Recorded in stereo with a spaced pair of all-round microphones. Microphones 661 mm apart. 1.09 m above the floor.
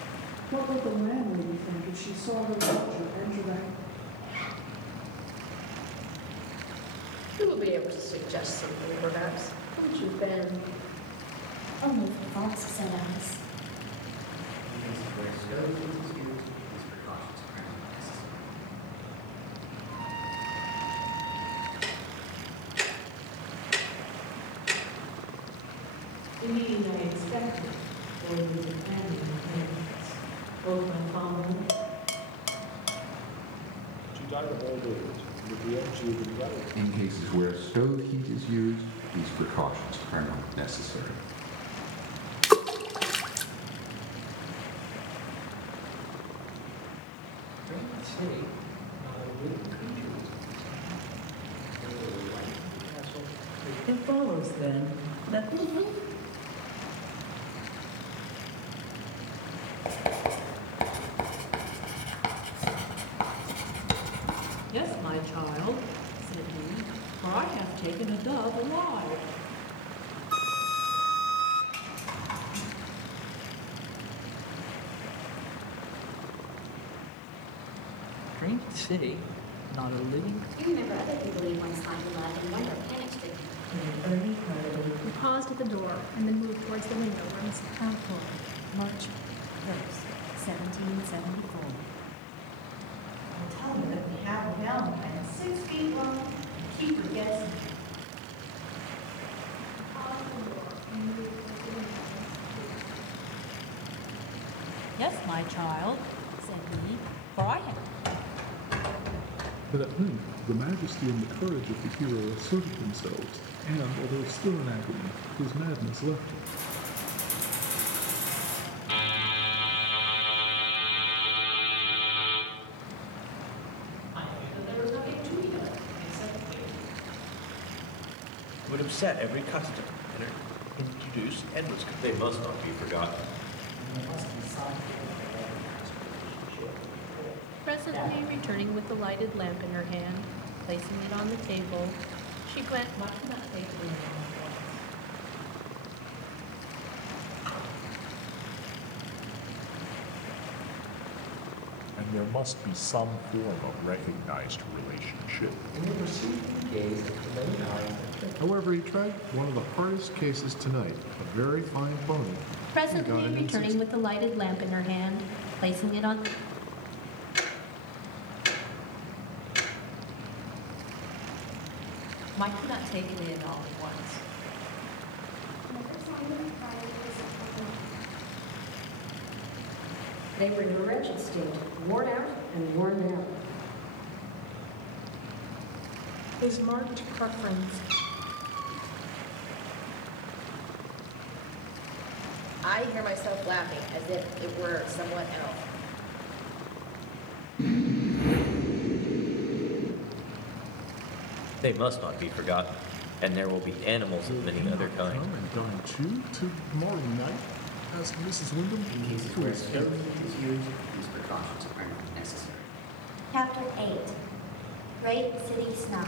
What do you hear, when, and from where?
0.5 s a woman speaking: 15° right (ahead or behind), 2 m
2.6 s a door slam: 15° left (ahead or behind), 4 m
4.2 s a zipper: 10° right (ahead or behind), 5 m
7.4 s a woman speaking: 75° right (ahead or behind), 2.5 m
11.8 s a woman speaking: 75° left (ahead or behind), 6 m
14.6 s a man speaking: 85° right, 7 m
19.9 s a trumpet: 65° right (ahead or behind), 2.5 m
21.8 s ticking: centre (ahead or behind), 3.5 m
26.4 s a woman speaking: 80° right, 4 m
31.7 s dishes clattering: 30° left (ahead or behind), 0.9 m
34.1 s a man speaking: 10° left (ahead or behind), 1.8 m
36.8 s a man speaking: 40° right (ahead or behind), 1.0 m
42.4 s a splash: centre (ahead or behind), 0.7 m
47.6 s a man speaking: 85° right, 3 m
53.9 s a woman speaking: 80° right, 1.7 m
55.5 s a child speaking: 30° right (ahead or behind), 0.8 m
59.9 s writing: 10° left (ahead or behind), 1.5 m
64.7 s a woman speaking: 20° left (ahead or behind), 1.6 m
70.3 s a flute: 55° right (ahead or behind), 1.3 m
71.7 s a rattle: 75° left (ahead or behind), 5 m
78.3 s a man speaking: 35° left (ahead or behind), 0.6 m
80.6 s a woman speaking: 65° left (ahead or behind), 4 m
83.7 s a woman speaking: 55° right (ahead or behind), 4 m
85.0 s a woman speaking: 20° left (ahead or behind), 0.8 m
87.8 s a woman speaking: 35° left (ahead or behind), 1.1 m
93.3 s a woman speaking: 75° right (ahead or behind), 6.5 m
99.8 s a woman speaking: 85° right, 7.5 m
105.0 s a woman speaking: 40° left (ahead or behind), 0.7 m
106.7 s running footsteps: 50° left (ahead or behind), 1.7 m; by 109.6 s 70° left (ahead or behind), 3 m
109.7 s a man speaking: 20° right (ahead or behind), 0.5 m
116.5 s keys jangling: 15° left (ahead or behind), 3 m
118.9 s a buzzer: 55° left (ahead or behind), 6 m
124.2 s a woman speaking: 85° right, 7.5 m
128.7 s a man speaking: 65° left (ahead or behind), 1.2 m
132.0 s a man speaking: 75° left (ahead or behind), 1.9 m
133.8 s a man speaking: 35° right (ahead or behind), 3.5 m
137.7 s a woman speaking: 60° right (ahead or behind), 0.9 m
143.0 s a woman speaking: 65° right (ahead or behind), 1.7 m
147.4 s a splash: 55° left (ahead or behind), 8 m
152.0 s a man speaking: 50° left (ahead or behind), 0.7 m
155.7 s a man speaking: 70° right (ahead or behind), 2.5 m
158.4 s a man speaking: 30° right (ahead or behind), 0.7 m
162.8 s a woman speaking: 40° left (ahead or behind), 1.3 m
166.2 s ticking: 60° left (ahead or behind), 2.5 m
172.4 s a woman speaking: 75° left (ahead or behind), 2.5 m
175.7 s a woman speaking: 60° left (ahead or behind), 3 m
180.4 s a woman speaking: 35° right (ahead or behind), 3 m
186.4 s a woman speaking: 65° left (ahead or behind), 1.5 m
187.9 s a cat meowing: 25° right (ahead or behind), 2.5 m
192.6 s a woman speaking: 75° right (ahead or behind), 1.4 m
197.6 s a whoosh: 15° left (ahead or behind), 1.5 m
201.6 s a man speaking: 70° left (ahead or behind), 0.9 m
204.3 s a man speaking: 25° left (ahead or behind), 0.6 m
208.9 s a man speaking: 50° right (ahead or behind), 1.9 m
213.3 s a woman speaking: 40° left (ahead or behind), 2.5 m